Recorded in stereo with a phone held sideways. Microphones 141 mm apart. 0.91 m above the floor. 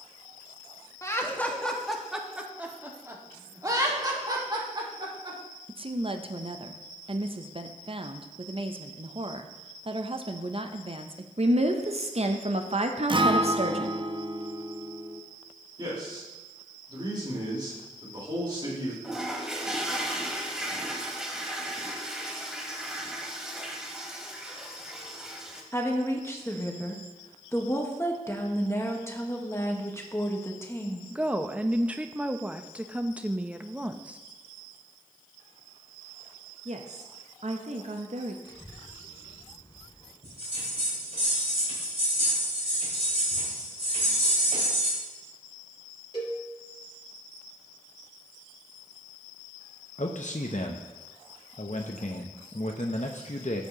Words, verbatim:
It soon led to another, and Missus Bennet found, with amazement and horror, that her husband would not advance. A Remove the skin from a five-pound head of sturgeon. Yes. The reason is that the whole city is... Having reached the river, the wolf led down the narrow tongue of land which bordered the Tyne. Go and entreat my wife to come to me at once. Yes, I think I'm very... Out to sea then I went again, and within the next few days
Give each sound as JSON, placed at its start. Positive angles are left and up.
{"t": 1.0, "sound": "laughter", "side_deg": 20, "distance_m": 1.2}
{"t": 5.7, "sound": "a woman speaking", "side_deg": -40, "distance_m": 0.6}
{"t": 11.4, "sound": "a woman speaking", "side_deg": -45, "distance_m": 0.6}
{"t": 13.1, "sound": "a guitar", "side_deg": -35, "distance_m": 0.5}
{"t": 15.8, "sound": "a man speaking", "side_deg": -30, "distance_m": 3.5}
{"t": 19.0, "sound": "a toilet flushing", "side_deg": -5, "distance_m": 1.2}
{"t": 25.7, "sound": "a woman speaking", "side_deg": 20, "distance_m": 1.2}
{"t": 31.1, "sound": "a woman speaking", "side_deg": -10, "distance_m": 0.5}
{"t": 36.6, "sound": "a woman speaking", "side_deg": -55, "distance_m": 0.7}
{"t": 38.5, "sound": "a child speaking", "side_deg": 35, "distance_m": 2.0}
{"t": 40.2, "sound": "a bell", "side_deg": -50, "distance_m": 4.5}
{"t": 46.1, "sound": "a cowbell", "side_deg": 30, "distance_m": 3.5}
{"t": 50.0, "sound": "a man speaking", "side_deg": 60, "distance_m": 0.6}